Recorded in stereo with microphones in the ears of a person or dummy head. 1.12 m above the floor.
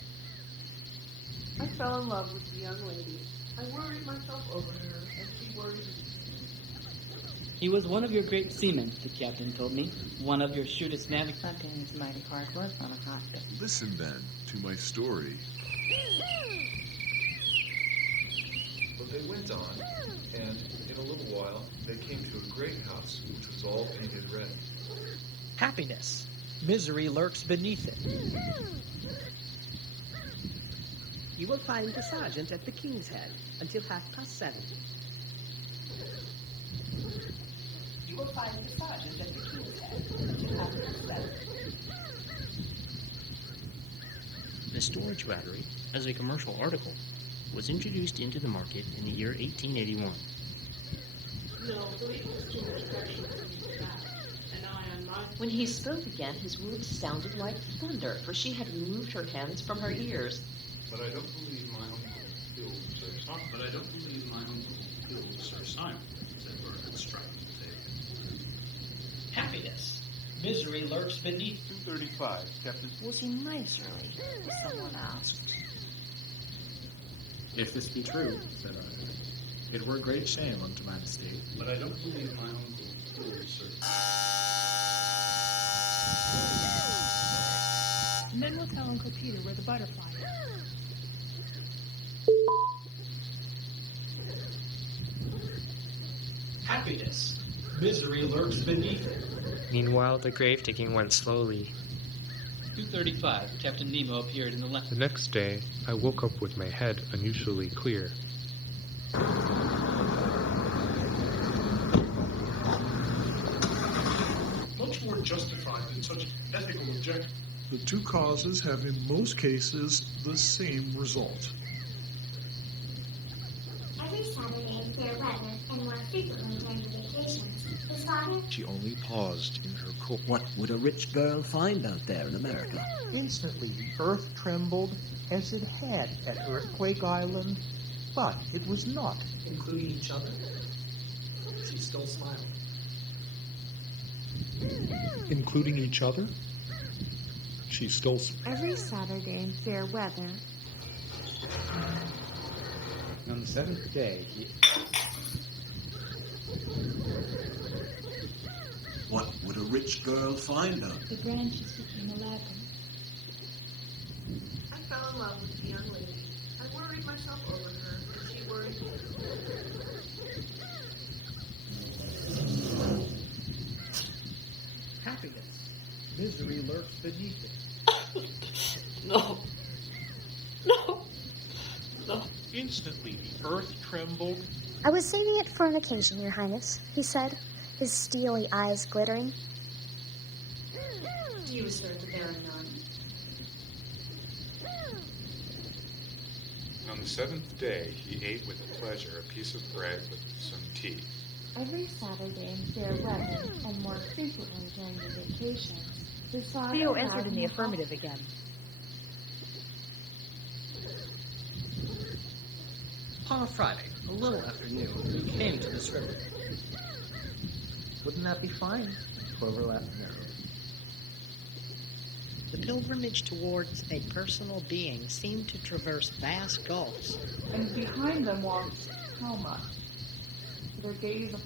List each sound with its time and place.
1.6 s a woman speaking: 15° left (ahead or behind), 1.5 m; by 6.1 s 20° right (ahead or behind), 4.5 m
7.6 s a man speaking: 30° right (ahead or behind), 1.5 m
11.4 s a woman speaking: 35° left (ahead or behind), 1.5 m
13.5 s a man speaking: 65° right (ahead or behind), 0.7 m
15.6 s a bird: 45° right (ahead or behind), 1.2 m
19.0 s a man speaking: 55° right (ahead or behind), 4.5 m
25.6 s a man speaking: 45° right (ahead or behind), 0.6 m
31.4 s a man speaking: 45° right (ahead or behind), 0.6 m
38.0 s a man speaking: 25° left (ahead or behind), 7 m
44.7 s a man speaking: 55° left (ahead or behind), 0.9 m
51.6 s a woman speaking: 50° right (ahead or behind), 4.5 m
55.4 s a woman speaking: 5° left (ahead or behind), 2.5 m
60.9 s a man speaking: 10° left (ahead or behind), 4.5 m
63.5 s a man speaking: 65° left (ahead or behind), 4.5 m
69.3 s a man speaking: 40° left (ahead or behind), 6 m
71.7 s a man speaking: 15° left (ahead or behind), 2 m
73.0 s a woman speaking: 15° left (ahead or behind), 1.9 m
77.5 s a man speaking: 85° left, 1.7 m
81.5 s a man speaking: 60° right (ahead or behind), 5.5 m
83.8 s a buzzer: 80° left, 3 m
88.3 s a woman speaking: 50° left (ahead or behind), 1.1 m
92.3 s an alarm: 25° right (ahead or behind), 1.9 m
96.7 s a man speaking: 70° right (ahead or behind), 9.5 m
99.7 s a man speaking: 70° left (ahead or behind), 0.7 m
102.8 s a man speaking: 35° right (ahead or behind), 2 m
104.9 s a man speaking: 5° right (ahead or behind), 0.5 m
109.1 s a door slam: 60° left (ahead or behind), 1.0 m
114.8 s a man speaking: 65° left (ahead or behind), 5.5 m
117.7 s a man speaking: 60° right (ahead or behind), 1.5 m
124.0 s a woman speaking: 75° left (ahead or behind), 4.5 m
128.5 s a man speaking: centre (ahead or behind), 0.9 m
130.3 s a man speaking: 45° left (ahead or behind), 0.6 m
133.1 s a man speaking: 15° right (ahead or behind), 1.1 m
139.4 s a man speaking: 80° right, 5 m
145.3 s a man speaking: 40° left (ahead or behind), 1.0 m
148.4 s a woman speaking: 15° right (ahead or behind), 0.8 m
150.6 s a sliding door: 65° left (ahead or behind), 4.5 m
153.2 s a man speaking: 40° right (ahead or behind), 1.2 m
154.6 s breaking glass: 40° left (ahead or behind), 2.5 m
159.1 s a man speaking: 70° right (ahead or behind), 3 m
161.1 s a woman speaking: 40° right (ahead or behind), 2 m
164.7 s a woman speaking: 85° right, 4.5 m
171.7 s tape being pulled: 80° right, 5.5 m
175.0 s a man speaking: 45° left (ahead or behind), 1.3 m
177.9 s crying: 30° left (ahead or behind), 1.2 m
182.5 s a man speaking: 5° left (ahead or behind), 2.5 m
184.8 s a woman speaking: 15° right (ahead or behind), 0.6 m
191.4 s a woman speaking: 50° right (ahead or behind), 5 m
196.8 s a man speaking: 5° right (ahead or behind), 3 m
201.6 s a woman speaking: 25° right (ahead or behind), 1.7 m
206.7 s a woman speaking: 15° left (ahead or behind), 0.7 m
213.3 s a man speaking: 55° right (ahead or behind), 1.6 m
218.1 s a man speaking: 75° right (ahead or behind), 1.3 m
222.5 s a woman speaking: 40° left (ahead or behind), 0.8 m
227.5 s a woman speaking: 25° right (ahead or behind), 2 m